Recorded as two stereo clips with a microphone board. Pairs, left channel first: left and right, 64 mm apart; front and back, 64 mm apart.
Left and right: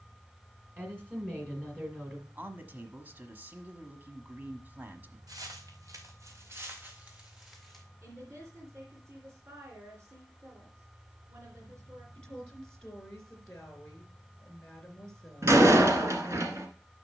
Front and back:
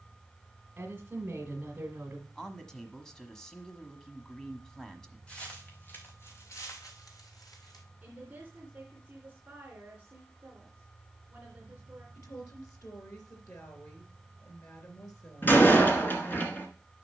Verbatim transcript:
Edison made another note of... On the table stood a singular-looking green plant. In the distance, they could see the spire of Saint Philip, one of the historic... He told him stories of Dowie and Mademoiselle.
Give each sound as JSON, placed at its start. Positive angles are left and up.
{"t": 0.8, "sound": "a woman speaking", "azimuth_deg": -130, "distance_m": 1.9}
{"t": 2.4, "sound": "a man speaking", "azimuth_deg": -75, "distance_m": 1.1}
{"t": 5.3, "sound": "footsteps", "azimuth_deg": -70, "distance_m": 3.5}
{"t": 8.0, "sound": "a woman speaking", "azimuth_deg": -120, "distance_m": 2.5}
{"t": 12.2, "sound": "a woman speaking", "azimuth_deg": 15, "distance_m": 3.0}
{"t": 15.4, "sound": "a door slam", "azimuth_deg": -55, "distance_m": 1.7}